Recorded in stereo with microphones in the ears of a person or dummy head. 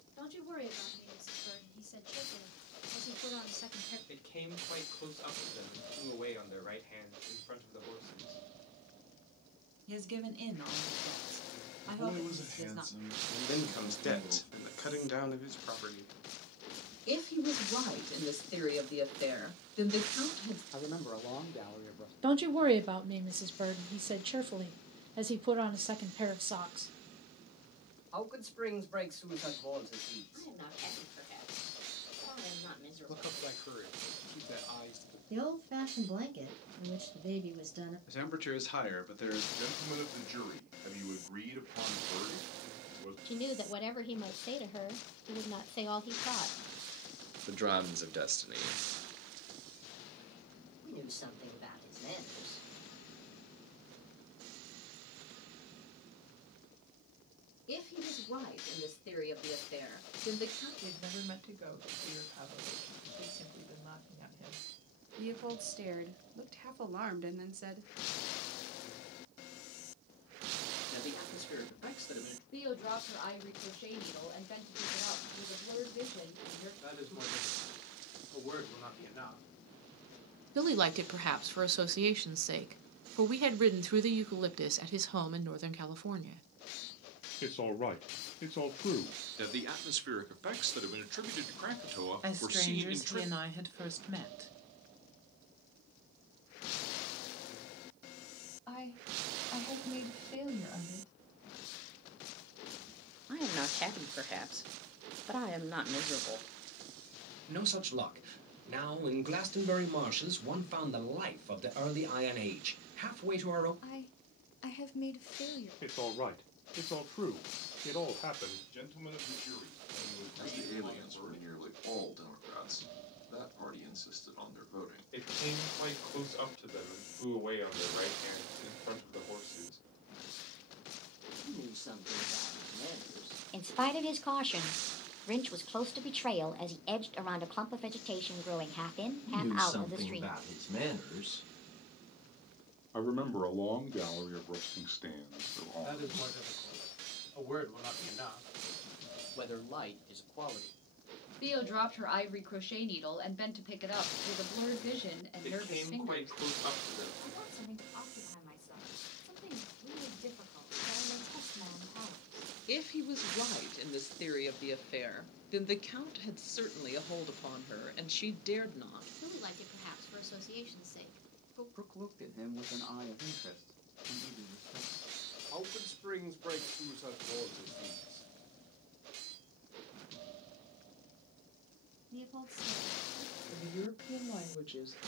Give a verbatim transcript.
Don't you worry about me, Missus Burton, he said cheerfully, as he put on a second pair. It came quite close up with them and flew away on their right hands in front of the horses. He has given in on his debts. I hope it was a handsome. And then comes debt and the cutting down of his property. If he was right in this theory of the affair, then the Count had... I remember a long gallery of... Don't you worry about me, Missus Burton, he said cheerfully, as he put on a second pair of socks. How could springs break through such walls as these? I am not happy, perhaps. Oh, I am not miserable. Look up that courage. Keep that eyes... The old-fashioned blanket in which the baby was done... The temperature is higher, but there is... Gentlemen of the jury, have you agreed upon the verdict? Was... He knew that whatever he might say to her, he would not say all he thought. The dramas of destiny. We knew something about his manners. If he was right in this theory of the affair, then the Count had never meant to go to Peter Pavlovich. She had simply been laughing at him. Leopold stared, looked half alarmed, and then said, Now the atmospheric effects that have been... Theo dropped her ivory crochet needle and bent to pick it up with a blurred vision. That is more than... A word will not be enough. Billy liked it perhaps for association's sake, for we had ridden through the eucalyptus at his home in Northern California. It's all right. It's all true. That the atmospheric effects that have been attributed to Krakatoa As were seen in... As strangers he and I had first met. I... I have made a failure of it. I am not happy, perhaps, but I am not miserable. No such luck. Now, in Glastonbury marshes, one found the life of the early Iron Age, halfway to our own... I... I have made a failure. It's all right. It's all true. It all happened. Gentlemen of the jury. As the aliens were nearly all Democrats, that party insisted on their voting. It came quite close up to them and flew away on their right hand in front of the horses. He knew something about his manners. In spite of his caution, Grinch was close to betrayal as he edged around a clump of vegetation growing half in, half out of the stream. He knew something about his manners. I remember a long gallery of roasting stands. That is more difficult. A word will not be enough. Whether light is a quality. Theo dropped her ivory crochet needle and bent to pick it up with a blurred vision and it nervous fingers. It came quite close up to them. I want something to occupy myself. Something really difficult that I may test my own powers. If he was right in this theory of the affair, then the Count had certainly a hold upon her, and she dared not. Billy liked it perhaps for association's sake. Brooke looked at him with an eye of interest and even respect. How could springs break through such walls as these? Leopold stared. In the European languages,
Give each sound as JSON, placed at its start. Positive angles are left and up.
{"t": 0.2, "sound": "a woman speaking", "side_deg": 55, "distance_m": 2.5}
{"t": 4.1, "sound": "a man speaking", "side_deg": 40, "distance_m": 1.8}
{"t": 9.9, "sound": "a woman speaking", "side_deg": -75, "distance_m": 1.6}
{"t": 11.8, "sound": "a man speaking", "side_deg": 0, "distance_m": 1.2}
{"t": 13.5, "sound": "a man speaking", "side_deg": 60, "distance_m": 0.9}
{"t": 17.1, "sound": "a woman speaking", "side_deg": 80, "distance_m": 2.0}
{"t": 20.7, "sound": "a man speaking", "side_deg": 15, "distance_m": 0.8}
{"t": 22.2, "sound": "a woman speaking", "side_deg": -25, "distance_m": 0.6}
{"t": 28.1, "sound": "a man speaking", "side_deg": -5, "distance_m": 2.0}
{"t": 30.3, "sound": "a woman speaking", "side_deg": 35, "distance_m": 2.5}
{"t": 33.1, "sound": "a man speaking", "side_deg": 70, "distance_m": 0.9}
{"t": 35.3, "sound": "a woman speaking", "side_deg": -55, "distance_m": 0.8}
{"t": 38.1, "sound": "a man speaking", "side_deg": 70, "distance_m": 0.9}
{"t": 39.6, "sound": "a man speaking", "side_deg": -55, "distance_m": 1.2}
{"t": 43.2, "sound": "a woman speaking", "side_deg": 30, "distance_m": 0.7}
{"t": 47.5, "sound": "a man speaking", "side_deg": -45, "distance_m": 0.6}
{"t": 50.8, "sound": "a woman speaking", "side_deg": 40, "distance_m": 2.5}
{"t": 57.7, "sound": "a woman speaking", "side_deg": 80, "distance_m": 1.4}
{"t": 60.8, "sound": "a woman speaking", "side_deg": -45, "distance_m": 1.1}
{"t": 65.2, "sound": "a woman speaking", "side_deg": -50, "distance_m": 0.6}
{"t": 70.9, "sound": "a man speaking", "side_deg": 65, "distance_m": 1.9}
{"t": 72.5, "sound": "a woman speaking", "side_deg": 45, "distance_m": 0.9}
{"t": 76.8, "sound": "a woman speaking", "side_deg": 10, "distance_m": 1.6}
{"t": 80.5, "sound": "a woman speaking", "side_deg": -80, "distance_m": 0.6}
{"t": 87.4, "sound": "a man speaking", "side_deg": 45, "distance_m": 0.5}
{"t": 89.4, "sound": "a man speaking", "side_deg": -50, "distance_m": 0.9}
{"t": 92.2, "sound": "a woman speaking", "side_deg": -10, "distance_m": 0.7}
{"t": 98.7, "sound": "a woman speaking", "side_deg": 5, "distance_m": 3.0}
{"t": 103.3, "sound": "a woman speaking", "side_deg": -5, "distance_m": 0.6}
{"t": 107.5, "sound": "a man speaking", "side_deg": -40, "distance_m": 1.0}
{"t": 113.8, "sound": "a woman speaking", "side_deg": 55, "distance_m": 0.5}
{"t": 115.8, "sound": "a man speaking", "side_deg": 25, "distance_m": 0.6}
{"t": 118.7, "sound": "a man speaking", "side_deg": 40, "distance_m": 1.5}
{"t": 120.4, "sound": "a man speaking", "side_deg": 65, "distance_m": 2.5}
{"t": 125.1, "sound": "a man speaking", "side_deg": 50, "distance_m": 2.5}
{"t": 131.4, "sound": "a woman speaking", "side_deg": 15, "distance_m": 2.0}
{"t": 133.5, "sound": "a woman speaking", "side_deg": 5, "distance_m": 0.7}
{"t": 139.2, "sound": "a woman speaking", "side_deg": 5, "distance_m": 3.0}
{"t": 142.9, "sound": "a man speaking", "side_deg": 10, "distance_m": 0.9}
{"t": 145.8, "sound": "a woman speaking", "side_deg": 5, "distance_m": 3.0}
{"t": 149.3, "sound": "a man speaking", "side_deg": 20, "distance_m": 1.1}
{"t": 151.4, "sound": "a woman speaking", "side_deg": 55, "distance_m": 1.0}
{"t": 155.4, "sound": "a man speaking", "side_deg": 60, "distance_m": 2.0}
{"t": 157.2, "sound": "a woman speaking", "side_deg": 50, "distance_m": 1.6}
{"t": 162.7, "sound": "a woman speaking", "side_deg": 55, "distance_m": 0.6}
{"t": 169.2, "sound": "a woman speaking", "side_deg": 80, "distance_m": 1.0}
{"t": 171.8, "sound": "a man speaking", "side_deg": -20, "distance_m": 0.9}
{"t": 175.5, "sound": "a man speaking", "side_deg": -10, "distance_m": 0.9}
{"t": 182.1, "sound": "a woman speaking", "side_deg": -40, "distance_m": 1.6}
{"t": 183.5, "sound": "a woman speaking", "side_deg": 20, "distance_m": 1.4}